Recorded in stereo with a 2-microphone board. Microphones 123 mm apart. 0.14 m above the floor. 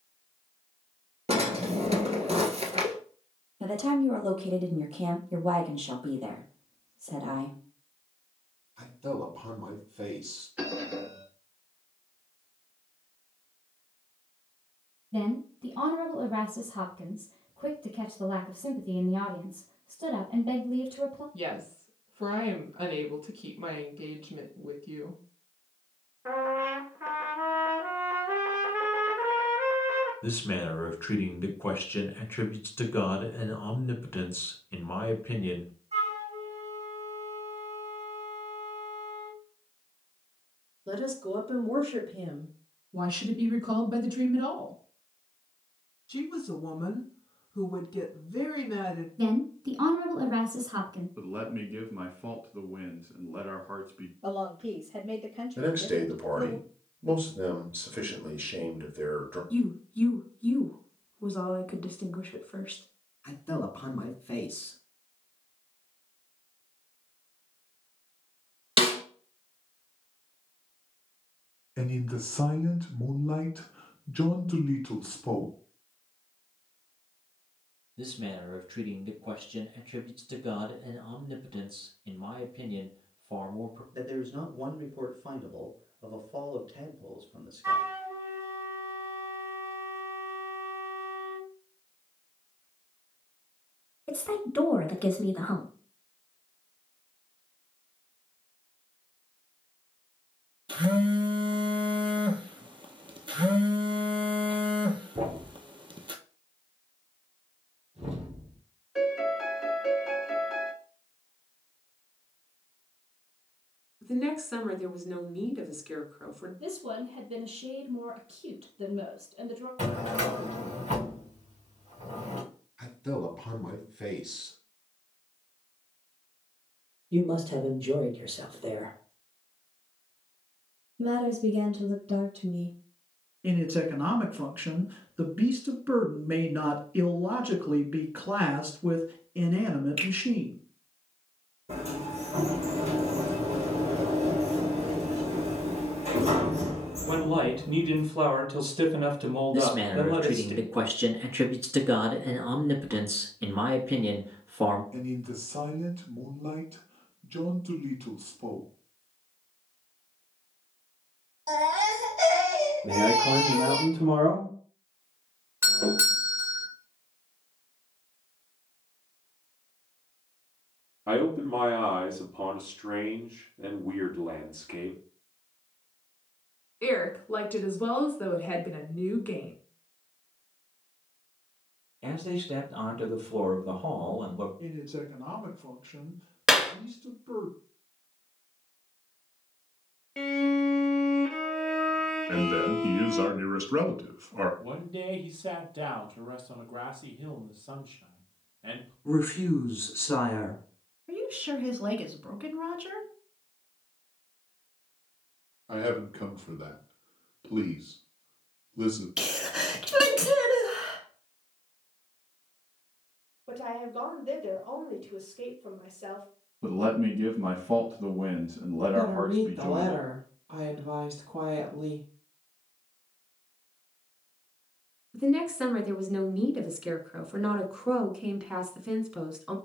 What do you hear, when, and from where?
1.3 s a drawer: 60° right (ahead or behind), 1.1 m
3.6 s a woman speaking: 70° right (ahead or behind), 3 m
8.8 s a man speaking: 65° right (ahead or behind), 3.5 m
10.6 s a bell: 15° right (ahead or behind), 1.9 m
15.1 s a woman speaking: 50° right (ahead or behind), 2.5 m
21.3 s a woman speaking: 55° right (ahead or behind), 2.5 m
26.2 s a trumpet: 25° right (ahead or behind), 1.1 m
30.2 s a man speaking: 20° left (ahead or behind), 1.2 m
35.9 s a flute: 65° right (ahead or behind), 3.5 m
40.9 s a woman speaking: 50° right (ahead or behind), 2 m
42.9 s a woman speaking: 40° right (ahead or behind), 1.6 m
46.1 s a woman speaking: 30° left (ahead or behind), 1.6 m
49.2 s a woman speaking: 35° right (ahead or behind), 1.6 m
51.2 s a man speaking: 20° right (ahead or behind), 1.1 m
54.2 s a woman speaking: 70° right (ahead or behind), 3 m
55.6 s a man speaking: 20° right (ahead or behind), 1.9 m
59.5 s a woman speaking: 15° left (ahead or behind), 1.2 m
63.2 s a man speaking: 15° left (ahead or behind), 1.1 m
68.8 s a snare drum: 50° right (ahead or behind), 2 m
71.8 s a man speaking: 10° left (ahead or behind), 1.2 m
78.0 s a man speaking: 50° right (ahead or behind), 2.5 m
83.9 s a man speaking: 40° right (ahead or behind), 2 m
87.6 s a flute: 25° right (ahead or behind), 0.8 m
94.1 s a woman speaking: 20° left (ahead or behind), 1.3 m
100.7 s a phone buzzing: 45° right (ahead or behind), 0.8 m
105.2 s a thud: 60° right (ahead or behind), 1.5 m
109.0 s a piano: 5° right (ahead or behind), 1.2 m
114.0 s a woman speaking: centre (ahead or behind), 1.5 m
116.6 s a woman speaking: 60° right (ahead or behind), 3 m
119.8 s a drawer: 75° right (ahead or behind), 3.5 m
122.8 s a man speaking: 5° right (ahead or behind), 2 m
127.1 s a man speaking: 50° right (ahead or behind), 2.5 m
131.0 s a woman speaking: 60° right (ahead or behind), 3.5 m
133.4 s a man speaking: 15° right (ahead or behind), 1.7 m
140.0 s a finger snap: 55° right (ahead or behind), 1.6 m
141.7 s a sliding door: 65° right (ahead or behind), 3 m
147.1 s a man speaking: 45° right (ahead or behind), 2.5 m
149.5 s a man speaking: 20° right (ahead or behind), 1.6 m
154.9 s a man speaking: 65° right (ahead or behind), 2.5 m
161.5 s a baby crying: 80° right, 3.5 m
162.8 s a man speaking: 60° right (ahead or behind), 3 m
165.6 s a doorbell: 20° right (ahead or behind), 2.0 m
171.1 s a man speaking: 25° right (ahead or behind), 1.7 m
176.8 s a woman speaking: 15° left (ahead or behind), 1.3 m
182.0 s a man speaking: 60° right (ahead or behind), 2.5 m
184.6 s a man speaking: 45° right (ahead or behind), 2.5 m
186.5 s a clap: 5° right (ahead or behind), 1.2 m
190.2 s a violin: 5° left (ahead or behind), 0.7 m
192.3 s a man speaking: 25° right (ahead or behind), 1.2 m
194.6 s a man speaking: 45° right (ahead or behind), 2 m
199.1 s a woman speaking: 20° left (ahead or behind), 1.4 m
201.1 s a woman speaking: 15° right (ahead or behind), 1.1 m
205.7 s a man speaking: 50° right (ahead or behind), 2 m
209.2 s a sneeze: 5° right (ahead or behind), 1.6 m
213.5 s a woman speaking: 65° right (ahead or behind), 3.5 m
216.6 s a man speaking: 60° right (ahead or behind), 3.5 m
218.9 s a woman speaking: 60° right (ahead or behind), 3.5 m
225.1 s a woman speaking: 5° right (ahead or behind), 1.2 m